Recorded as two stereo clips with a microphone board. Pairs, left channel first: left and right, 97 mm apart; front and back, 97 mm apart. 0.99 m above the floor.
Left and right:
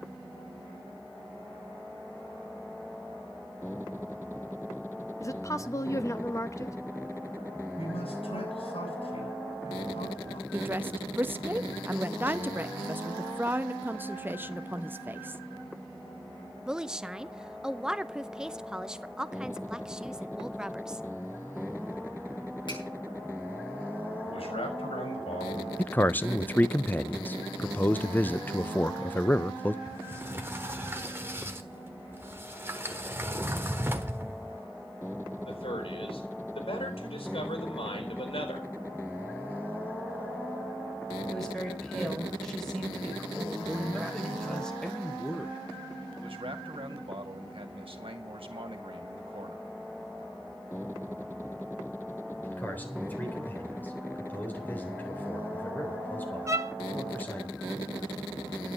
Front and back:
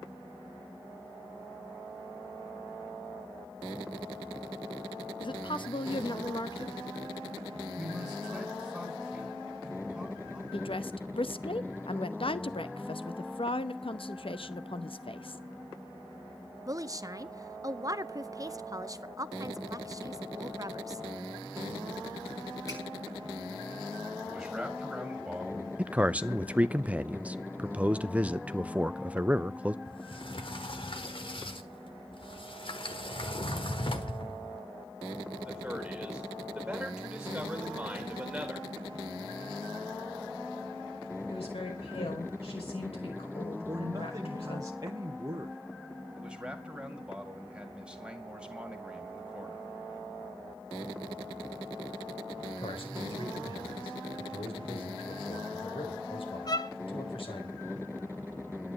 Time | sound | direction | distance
5.2 | a woman speaking | 35° left | 0.8 m
7.8 | a man speaking | 90° left | 7 m
10.5 | a woman speaking | 20° right | 0.7 m
16.7 | a woman speaking | 170° right | 0.7 m
22.7 | a finger snap | 55° left | 9.5 m
24.2 | a man speaking | 95° left | 6.5 m
25.8 | a man speaking | 125° left | 0.6 m
29.9 | a sliding door | 25° right | 1.3 m
35.5 | a man speaking | 95° left | 4.5 m
41.3 | a woman speaking | 5° left | 5.5 m
43.7 | a man speaking | 165° left | 1.0 m
46.2 | a man speaking | 100° right | 2 m
52.4 | a man speaking | 20° left | 4 m
56.5 | a violin | 35° right | 0.8 m